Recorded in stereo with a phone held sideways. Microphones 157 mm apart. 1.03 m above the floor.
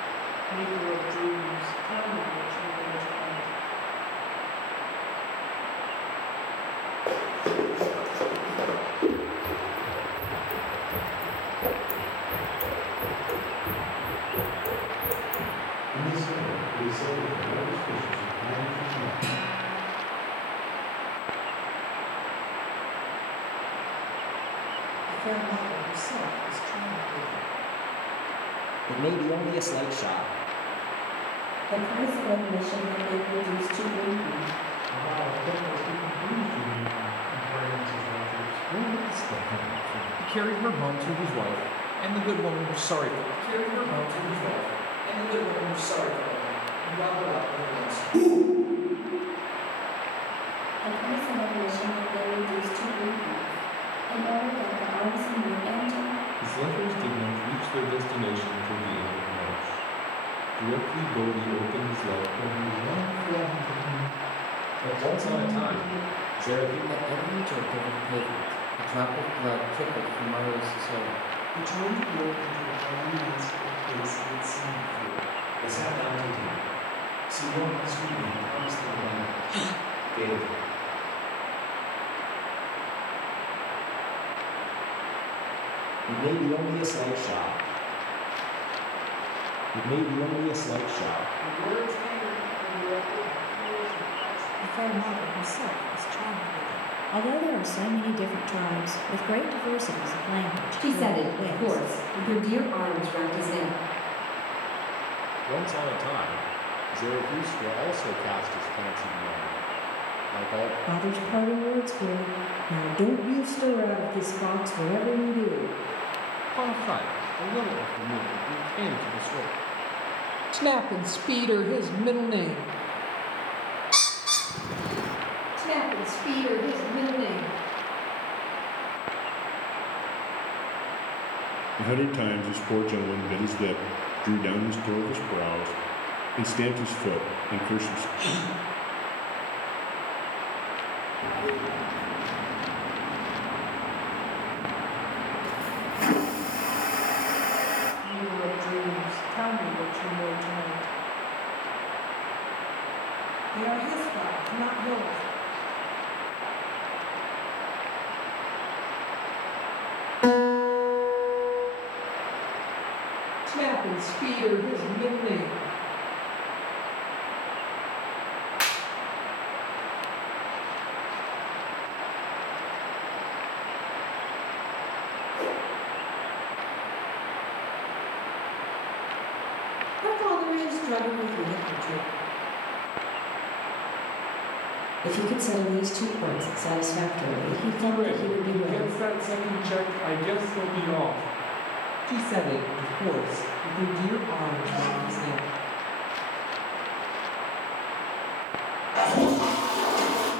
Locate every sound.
0.5 s a woman speaking: 50° left (ahead or behind), 1.2 m; by 3.5 s 45° left (ahead or behind), 2.5 m
7.1 s running footsteps: 10° right (ahead or behind), 2.5 m; by 8.8 s 30° right (ahead or behind), 2.5 m
9.0 s scissors: 45° right (ahead or behind), 0.5 m
15.9 s a man speaking: 65° left (ahead or behind), 3 m
19.2 s a guitar: 75° right (ahead or behind), 4 m
25.1 s a woman speaking: 65° right (ahead or behind), 1.3 m
28.9 s a man speaking: 75° left (ahead or behind), 0.7 m
31.7 s a woman speaking: 30° right (ahead or behind), 2.0 m
34.9 s a man speaking: 70° right (ahead or behind), 2 m
38.7 s a man speaking: 30° right (ahead or behind), 1.1 m
40.2 s a man speaking: 10° right (ahead or behind), 0.7 m
43.3 s a man speaking: 70° right (ahead or behind), 3.5 m
48.1 s a shout: 50° right (ahead or behind), 1.2 m
50.8 s a woman speaking: 75° right (ahead or behind), 3 m
56.4 s a man speaking: 40° right (ahead or behind), 1.0 m
62.4 s a man speaking: 65° left (ahead or behind), 1.4 m
65.0 s a man speaking: 25° left (ahead or behind), 2.5 m
66.9 s a man speaking: 25° right (ahead or behind), 1.1 m
71.5 s a woman speaking: 20° right (ahead or behind), 3 m
75.6 s a man speaking: 70° right (ahead or behind), 3.5 m
79.5 s a gasp: 5° right (ahead or behind), 0.6 m
86.1 s a man speaking: 65° right (ahead or behind), 1.1 m
89.7 s a man speaking: 45° left (ahead or behind), 0.7 m
91.4 s a woman speaking: 70° left (ahead or behind), 3 m
94.6 s a woman speaking: 40° right (ahead or behind), 0.8 m
97.1 s a woman speaking: 50° left (ahead or behind), 0.7 m
100.8 s a woman speaking: 10° left (ahead or behind), 1.6 m
105.5 s a man speaking: 25° left (ahead or behind), 0.6 m
110.9 s a woman speaking: 55° left (ahead or behind), 0.8 m
116.5 s a man speaking: 10° left (ahead or behind), 0.6 m
120.5 s a woman speaking: 35° right (ahead or behind), 0.5 m
123.9 s a bird: 5° left (ahead or behind), 0.5 m
125.6 s a woman speaking: 45° right (ahead or behind), 2.0 m
131.8 s a man speaking: 60° left (ahead or behind), 0.6 m
138.2 s a gasp: 50° left (ahead or behind), 1.0 m
141.2 s a toilet flushing: 65° left (ahead or behind), 0.5 m
148.0 s a woman speaking: 15° left (ahead or behind), 1.3 m
153.5 s a woman speaking: 75° right (ahead or behind), 1.3 m
160.2 s a guitar: 15° left (ahead or behind), 2 m
163.5 s a woman speaking: 60° right (ahead or behind), 2 m
168.6 s a clap: 10° right (ahead or behind), 1.7 m
175.3 s a whoosh: 50° left (ahead or behind), 3.5 m
180.0 s a woman speaking: 65° right (ahead or behind), 2 m
185.0 s a woman speaking: 60° left (ahead or behind), 1.5 m
187.8 s a man speaking: 5° left (ahead or behind), 1.5 m
192.1 s a woman speaking: 15° right (ahead or behind), 1.2 m
194.7 s a child speaking: 85° right, 3 m
198.9 s a toilet flushing: 50° left (ahead or behind), 2.5 m